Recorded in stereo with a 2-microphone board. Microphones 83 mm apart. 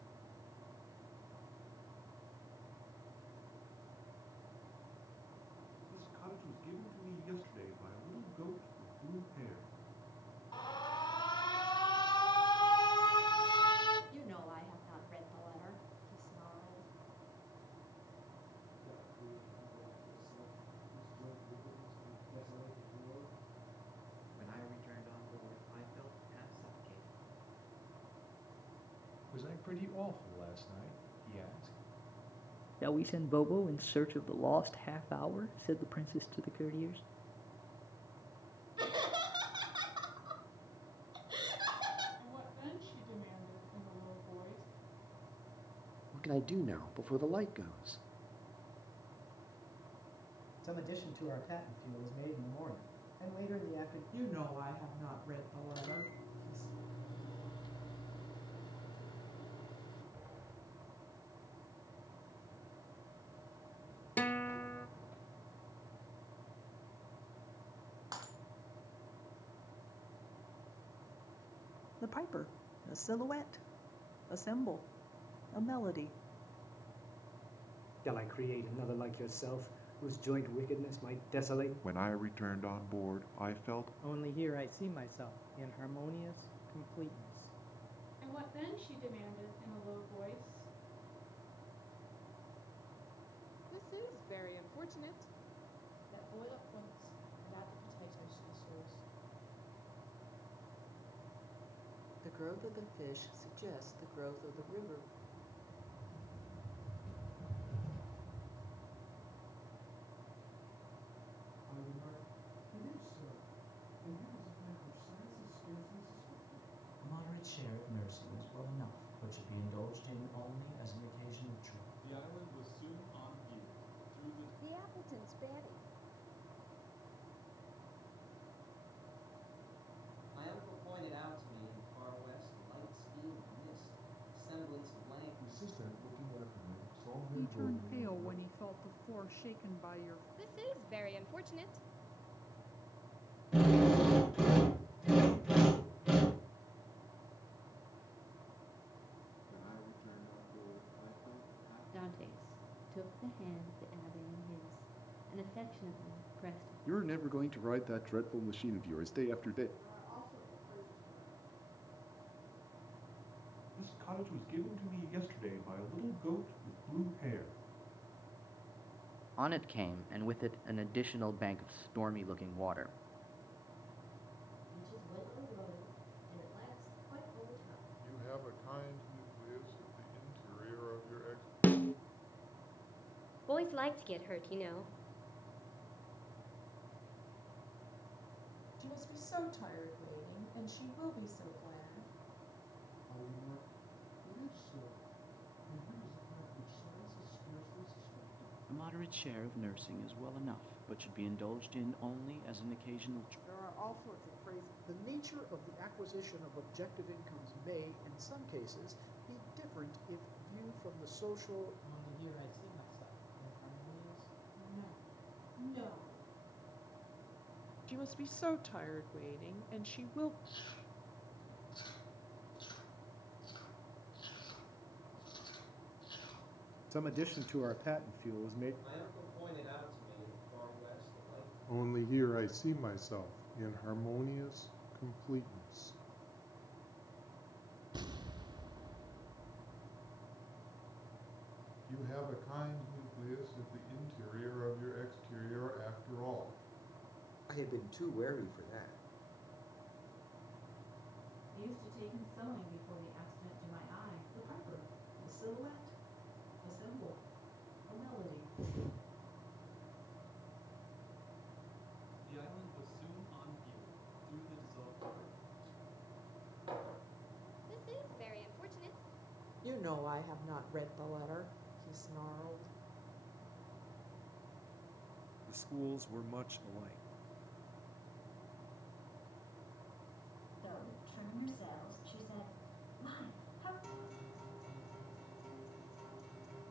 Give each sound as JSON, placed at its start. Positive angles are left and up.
{"t": 5.9, "sound": "a man speaking", "side_deg": -30, "distance_m": 5.5}
{"t": 10.5, "sound": "an alarm", "side_deg": 65, "distance_m": 1.4}
{"t": 14.1, "sound": "a woman speaking", "side_deg": 5, "distance_m": 5.5}
{"t": 18.9, "sound": "a man speaking", "side_deg": -80, "distance_m": 5.0}
{"t": 24.4, "sound": "a man speaking", "side_deg": -20, "distance_m": 7.5}
{"t": 29.3, "sound": "a man speaking", "side_deg": 10, "distance_m": 3.0}
{"t": 32.8, "sound": "a man speaking", "side_deg": 25, "distance_m": 0.6}
{"t": 38.8, "sound": "laughter", "side_deg": -65, "distance_m": 3.0}
{"t": 42.2, "sound": "a woman speaking", "side_deg": -60, "distance_m": 6.0}
{"t": 46.1, "sound": "a man speaking", "side_deg": -15, "distance_m": 1.1}
{"t": 50.6, "sound": "a man speaking", "side_deg": 45, "distance_m": 3.5}
{"t": 54.1, "sound": "a woman speaking", "side_deg": -35, "distance_m": 5.0}
{"t": 55.7, "sound": "a microwave", "side_deg": 65, "distance_m": 5.0}
{"t": 60.1, "sound": "a sliding door", "side_deg": -25, "distance_m": 3.0}
{"t": 64.2, "sound": "a guitar", "side_deg": 20, "distance_m": 0.9}
{"t": 68.1, "sound": "breaking glass", "side_deg": -50, "distance_m": 4.0}
{"t": 72.0, "sound": "a woman speaking", "side_deg": 35, "distance_m": 0.9}
{"t": 78.0, "sound": "a man speaking", "side_deg": 30, "distance_m": 1.9}
{"t": 81.8, "sound": "a man speaking", "side_deg": 25, "distance_m": 0.7}
{"t": 84.0, "sound": "a man speaking", "side_deg": 25, "distance_m": 0.7}
{"t": 88.2, "sound": "a woman speaking", "side_deg": -15, "distance_m": 7.5}
{"t": 93.7, "sound": "a woman speaking", "side_deg": 40, "distance_m": 1.0}
{"t": 96.1, "sound": "a woman speaking", "side_deg": 65, "distance_m": 3.0}
{"t": 102.2, "sound": "a woman speaking", "side_deg": -35, "distance_m": 1.8}
{"t": 105.2, "sound": "a rattle", "side_deg": -5, "distance_m": 9.0}
{"t": 111.7, "sound": "a man speaking", "side_deg": -30, "distance_m": 4.5}
{"t": 117.0, "sound": "a man speaking", "side_deg": 40, "distance_m": 5.5}
{"t": 122.0, "sound": "a man speaking", "side_deg": 70, "distance_m": 6.0}
{"t": 124.6, "sound": "a woman speaking", "side_deg": -40, "distance_m": 1.3}
{"t": 130.3, "sound": "a man speaking", "side_deg": -65, "distance_m": 5.5}
{"t": 135.4, "sound": "a man speaking", "side_deg": -60, "distance_m": 2.5}
{"t": 137.3, "sound": "a woman speaking", "side_deg": 35, "distance_m": 0.7}
{"t": 140.4, "sound": "a woman speaking", "side_deg": -10, "distance_m": 0.9}
{"t": 143.5, "sound": "a drill", "side_deg": -10, "distance_m": 8.0}
{"t": 149.5, "sound": "a man speaking", "side_deg": 85, "distance_m": 6.5}
{"t": 151.9, "sound": "a woman speaking", "side_deg": -5, "distance_m": 1.5}
{"t": 156.9, "sound": "a man speaking", "side_deg": 5, "distance_m": 1.0}
{"t": 159.8, "sound": "a woman speaking", "side_deg": -70, "distance_m": 7.5}
{"t": 163.8, "sound": "a man speaking", "side_deg": -25, "distance_m": 4.0}
{"t": 169.4, "sound": "a man speaking", "side_deg": -20, "distance_m": 0.7}
{"t": 174.7, "sound": "a woman speaking", "side_deg": -50, "distance_m": 8.0}
{"t": 178.0, "sound": "a man speaking", "side_deg": 20, "distance_m": 2.5}
{"t": 181.6, "sound": "a snare drum", "side_deg": 20, "distance_m": 0.6}
{"t": 183.5, "sound": "a woman speaking", "side_deg": 15, "distance_m": 1.7}
{"t": 188.8, "sound": "a woman speaking", "side_deg": 45, "distance_m": 3.5}
{"t": 193.1, "sound": "a man speaking", "side_deg": 70, "distance_m": 4.0}
{"t": 198.7, "sound": "a man speaking", "side_deg": -15, "distance_m": 0.7}
{"t": 203.5, "sound": "a woman speaking", "side_deg": 30, "distance_m": 1.4}
{"t": 204.9, "sound": "a man speaking", "side_deg": -45, "distance_m": 1.6}
{"t": 211.8, "sound": "a man speaking", "side_deg": 75, "distance_m": 4.5}
{"t": 214.6, "sound": "a woman speaking", "side_deg": -60, "distance_m": 9.0}
{"t": 217.9, "sound": "a woman speaking", "side_deg": 15, "distance_m": 1.0}
{"t": 220.4, "sound": "chewing", "side_deg": 70, "distance_m": 4.5}
{"t": 226.9, "sound": "a man speaking", "side_deg": -35, "distance_m": 1.0}
{"t": 228.8, "sound": "a man speaking", "side_deg": -70, "distance_m": 9.5}
{"t": 231.7, "sound": "a man speaking", "side_deg": 40, "distance_m": 0.9}
{"t": 237.9, "sound": "an explosion", "side_deg": -60, "distance_m": 0.8}
{"t": 241.9, "sound": "a man speaking", "side_deg": 0, "distance_m": 4.0}
{"t": 247.5, "sound": "a man speaking", "side_deg": 55, "distance_m": 2.0}
{"t": 251.5, "sound": "a woman speaking", "side_deg": -35, "distance_m": 7.0}
{"t": 254.3, "sound": "a woman speaking", "side_deg": -50, "distance_m": 8.0}
{"t": 258.5, "sound": "a thud", "side_deg": -25, "distance_m": 7.5}
{"t": 262.2, "sound": "a man speaking", "side_deg": -5, "distance_m": 7.5}
{"t": 265.0, "sound": "a clink", "side_deg": -85, "distance_m": 7.5}
{"t": 267.7, "sound": "a woman speaking", "side_deg": 10, "distance_m": 1.8}
{"t": 269.6, "sound": "a woman speaking", "side_deg": -50, "distance_m": 1.9}
{"t": 275.5, "sound": "a man speaking", "side_deg": -30, "distance_m": 0.6}
{"t": 280.6, "sound": "a woman speaking", "side_deg": 85, "distance_m": 7.0}
{"t": 283.8, "sound": "a guitar", "side_deg": -10, "distance_m": 7.5}